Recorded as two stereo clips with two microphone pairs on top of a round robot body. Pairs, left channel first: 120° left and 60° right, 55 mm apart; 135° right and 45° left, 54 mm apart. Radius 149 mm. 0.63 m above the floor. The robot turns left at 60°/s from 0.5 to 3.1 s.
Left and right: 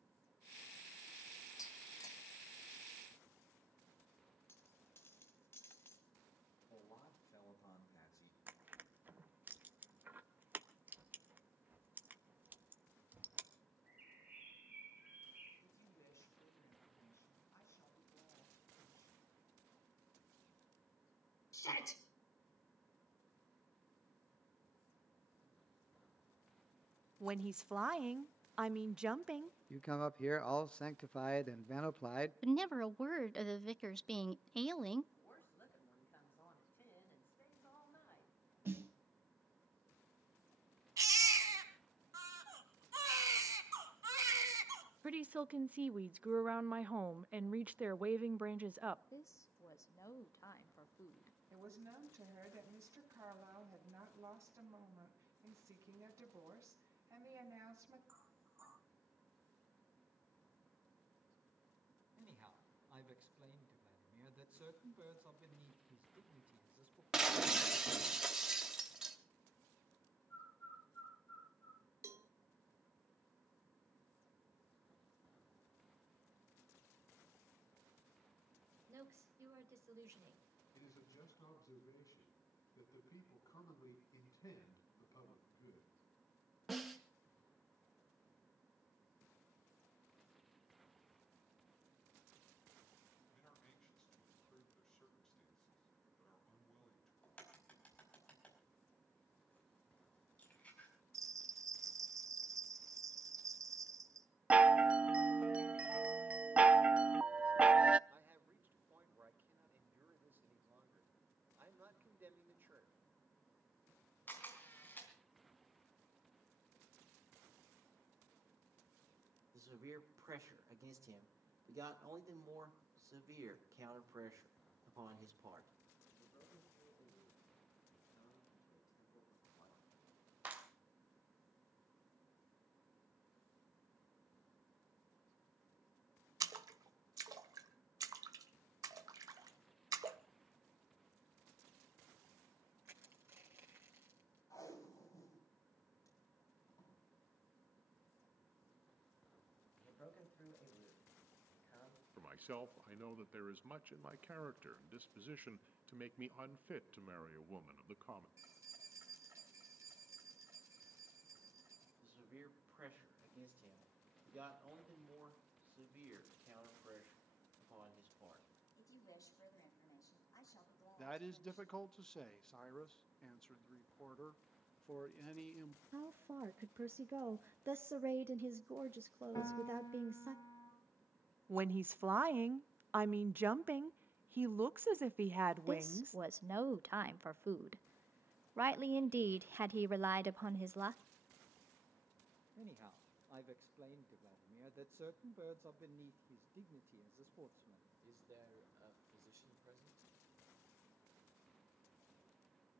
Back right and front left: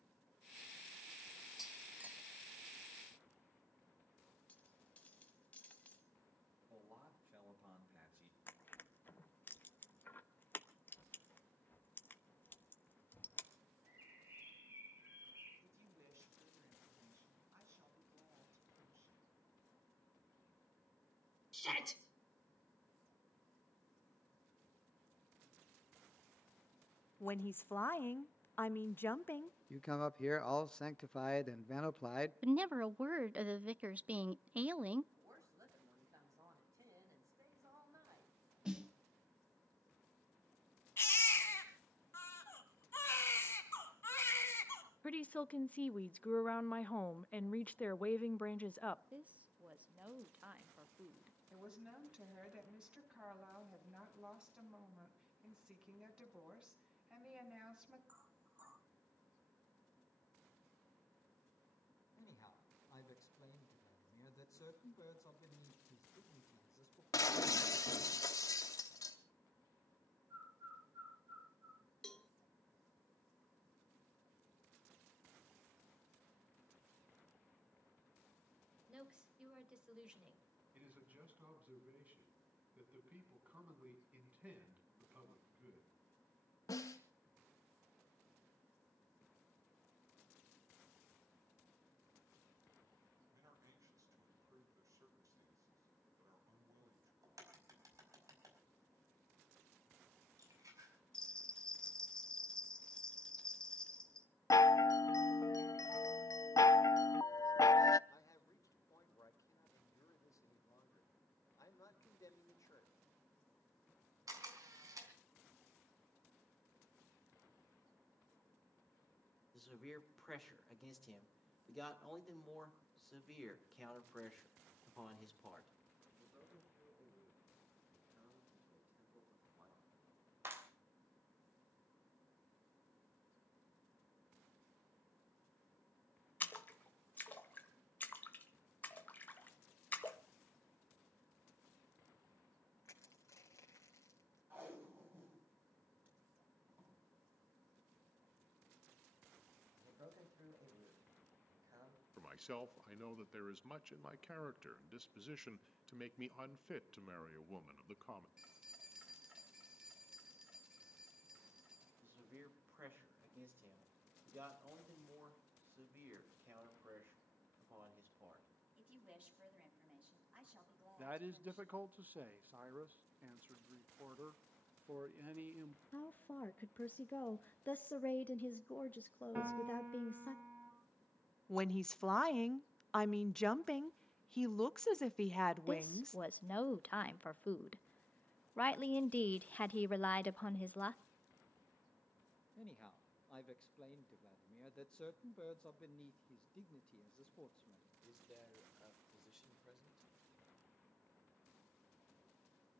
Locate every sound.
1.6 s tapping: 135° left, 1.7 m; by 2.1 s 100° left, 1.7 m
4.5 s a dropped coin: 160° left, 0.8 m
6.7 s a man speaking: 105° left, 6.5 m
8.5 s crushing: 100° right, 1.2 m
13.9 s a bird: 10° left, 9.5 m
15.6 s a woman speaking: 80° left, 6.5 m
21.5 s a shout: 135° left, 4 m
27.2 s a woman speaking: 130° right, 0.8 m
29.7 s a man speaking: 160° left, 0.5 m
32.4 s a woman speaking: 45° left, 0.5 m
35.1 s a woman speaking: 65° left, 5.5 m
38.6 s a snare drum: 25° right, 2.0 m
41.0 s a baby crying: 85° right, 2 m
45.0 s a woman speaking: 95° right, 0.6 m
49.1 s a woman speaking: 105° left, 1.0 m
51.5 s a woman speaking: 25° right, 4.5 m
58.1 s knocking: 10° right, 8 m
62.2 s a man speaking: 130° right, 3.5 m
67.1 s breaking glass: 140° right, 2.5 m
70.3 s a bird: 60° left, 5.5 m
72.0 s a cowbell: 55° right, 1.0 m
78.9 s a woman speaking: 25° right, 3.5 m
80.7 s a man speaking: 110° left, 5.5 m
86.7 s a snare drum: 150° right, 2 m
93.3 s a man speaking: 35° left, 6 m
97.2 s a crack: 50° left, 5.5 m
101.1 s a bell: 55° right, 1.2 m
104.5 s a chime: 130° right, 0.5 m
108.1 s a man speaking: 115° right, 3 m
114.3 s a camera shutter: 60° left, 4 m
119.5 s a man speaking: 45° right, 3 m
126.1 s a man speaking: 105° left, 7 m
130.4 s a clap: straight ahead, 3 m
136.4 s a splash: 75° right, 0.9 m
142.8 s crushing: 105° right, 3 m
144.5 s tape being pulled: 100° left, 6 m
149.8 s a man speaking: 50° left, 4.5 m
152.2 s a man speaking: 25° right, 1.0 m
158.4 s keys jangling: 25° right, 5.5 m
162.0 s a man speaking: straight ahead, 4 m
168.8 s a woman speaking: 110° left, 6.5 m
171.0 s a man speaking: 45° left, 1.1 m
175.9 s a woman speaking: 85° right, 1.0 m
179.3 s a piano: 100° left, 4.5 m
181.5 s a woman speaking: 55° right, 0.6 m
185.7 s a woman speaking: 80° right, 0.6 m
192.6 s a man speaking: 65° right, 1.0 m
198.0 s a man speaking: 35° right, 3.5 m